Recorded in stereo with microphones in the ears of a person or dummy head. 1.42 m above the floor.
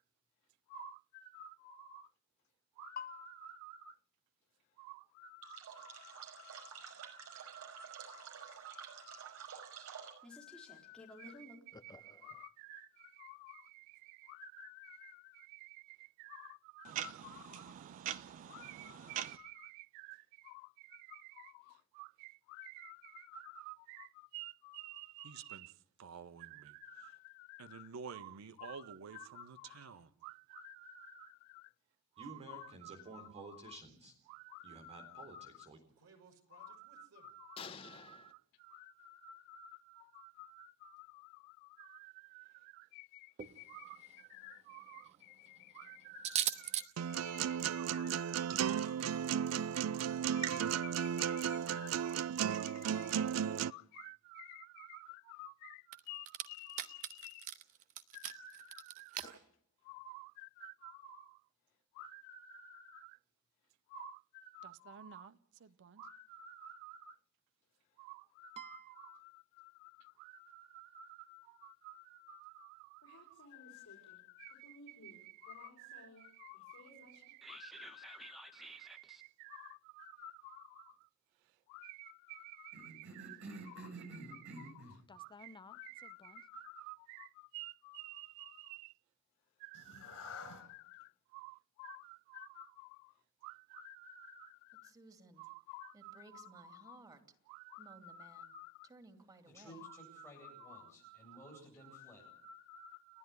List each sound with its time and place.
3.0 s a bell: 50° left (ahead or behind), 0.9 m
5.4 s a running tap: 85° right, 5.5 m
10.2 s a woman speaking: 5° left (ahead or behind), 4.5 m
11.7 s laughter: 20° left (ahead or behind), 0.8 m
16.9 s ticking: 40° right (ahead or behind), 0.5 m
25.2 s a man speaking: 80° right, 1.4 m
32.2 s a man speaking: 35° right (ahead or behind), 3.5 m
35.9 s a man speaking: 85° right, 5.5 m
37.6 s an explosion: 30° left (ahead or behind), 1.2 m
43.4 s a dropped coin: 35° right (ahead or behind), 0.9 m
47.0 s a guitar: 80° right, 0.5 m
55.9 s a crack: 50° right (ahead or behind), 0.8 m
59.2 s breaking glass: 40° right (ahead or behind), 3.5 m
64.6 s a woman speaking: 65° right (ahead or behind), 1.1 m
68.6 s a guitar: 30° right (ahead or behind), 1.3 m
73.0 s a woman speaking: 75° left (ahead or behind), 5.5 m
77.4 s whispering: centre (ahead or behind), 0.9 m
82.7 s a cough: 70° right (ahead or behind), 7.5 m
85.1 s a woman speaking: 25° left (ahead or behind), 0.8 m
89.7 s a cat meowing: 80° left, 6 m
94.7 s a woman speaking: 20° right (ahead or behind), 2.5 m
99.5 s a man speaking: 15° left (ahead or behind), 9 m